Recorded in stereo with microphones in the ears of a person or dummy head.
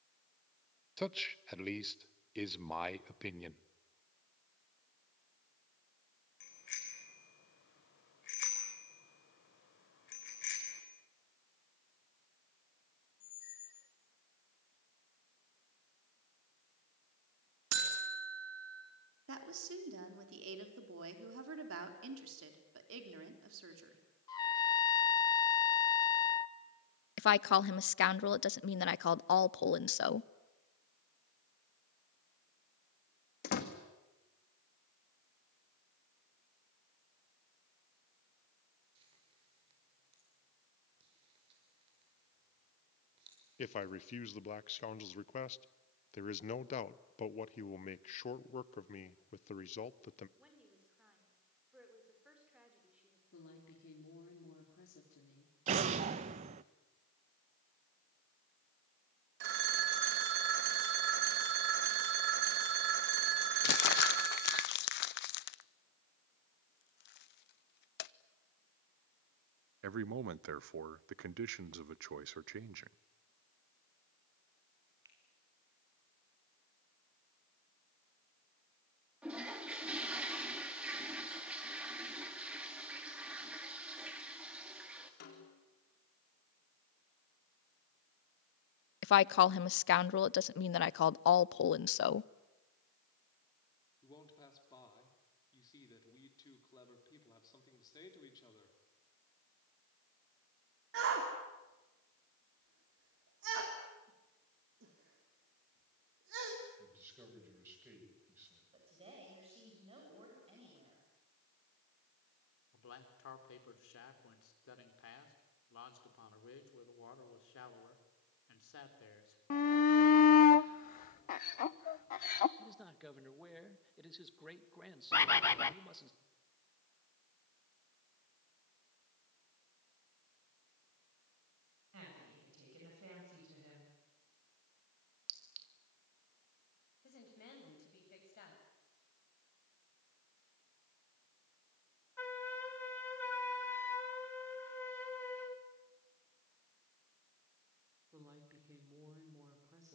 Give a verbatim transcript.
Such, at least, is my opinion. That was soon done with the aid of the boy, who hovered about, interested, but ignorant of surgery. If I call him a scoundrel, it doesn't mean that I called all Poland so. If I refuse the black scoundrel's request, there is no doubt but what he will make short work of me, with the result that the... Wendy was crying, for it was the first tragedy she had... The light became more and more oppressive to me. Every moment, therefore, the conditions of a choice are changing. If I call him a scoundrel, it doesn't mean that I called all Poland so. You won't pass by. You see that we two clever people have something to say to each other. I've discovered your escape, he said. But today there seemed no order anywhere. A black tar-papered shack went scudding past, lodged upon a ridge where the water was shallower, and sat there. It is not Governor Ware, it is his great-grandson. You mustn't... Anthony had taken a fancy to him. Isn't manly to be fixed up. The light became more and more oppressive.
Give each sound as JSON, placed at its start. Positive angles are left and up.
{"t": 1.0, "sound": "a man speaking", "side_deg": 0, "distance_m": 0.7}
{"t": 6.4, "sound": "a bicycle bell", "side_deg": 55, "distance_m": 5.0}
{"t": 13.2, "sound": "a squeak", "side_deg": 30, "distance_m": 1.0}
{"t": 17.7, "sound": "a buzzer", "side_deg": -80, "distance_m": 5.0}
{"t": 19.3, "sound": "a woman speaking", "side_deg": -80, "distance_m": 3.5}
{"t": 24.3, "sound": "a trumpet", "side_deg": 25, "distance_m": 1.0}
{"t": 27.2, "sound": "a woman speaking", "side_deg": 60, "distance_m": 0.6}
{"t": 33.4, "sound": "a door slam", "side_deg": 45, "distance_m": 1.7}
{"t": 39.0, "sound": "frying", "side_deg": -35, "distance_m": 5.5}
{"t": 43.6, "sound": "a man speaking", "side_deg": 35, "distance_m": 0.7}
{"t": 50.4, "sound": "a woman speaking", "side_deg": -10, "distance_m": 6.0}
{"t": 53.3, "sound": "a woman speaking", "side_deg": 70, "distance_m": 4.0}
{"t": 55.7, "sound": "an explosion", "side_deg": -35, "distance_m": 0.7}
{"t": 59.4, "sound": "a phone ringing", "side_deg": -55, "distance_m": 1.3}
{"t": 63.6, "sound": "crumpling", "side_deg": 50, "distance_m": 0.5}
{"t": 69.8, "sound": "a man speaking", "side_deg": -65, "distance_m": 0.5}
{"t": 75.0, "sound": "a finger snap", "side_deg": -20, "distance_m": 4.5}
{"t": 79.2, "sound": "a toilet flushing", "side_deg": -5, "distance_m": 2.5}
{"t": 85.2, "sound": "a snare drum", "side_deg": 50, "distance_m": 4.0}
{"t": 89.0, "sound": "a woman speaking", "side_deg": 65, "distance_m": 0.5}
{"t": 94.0, "sound": "a man speaking", "side_deg": 20, "distance_m": 3.5}
{"t": 100.9, "sound": "a shout", "side_deg": -70, "distance_m": 3.0}
{"t": 106.8, "sound": "a man speaking", "side_deg": -15, "distance_m": 9.5}
{"t": 108.7, "sound": "a woman speaking", "side_deg": -35, "distance_m": 7.5}
{"t": 112.7, "sound": "a man speaking", "side_deg": 65, "distance_m": 4.0}
{"t": 119.5, "sound": "a shout", "side_deg": 40, "distance_m": 0.5}
{"t": 122.6, "sound": "a man speaking", "side_deg": 0, "distance_m": 2.0}
{"t": 125.1, "sound": "a bird", "side_deg": 15, "distance_m": 0.6}
{"t": 131.9, "sound": "a woman speaking", "side_deg": -85, "distance_m": 8.0}
{"t": 135.3, "sound": "a clink", "side_deg": -35, "distance_m": 1.7}
{"t": 137.0, "sound": "a woman speaking", "side_deg": 50, "distance_m": 8.5}
{"t": 142.2, "sound": "a flute", "side_deg": 10, "distance_m": 2.5}
{"t": 148.1, "sound": "a woman speaking", "side_deg": -20, "distance_m": 4.0}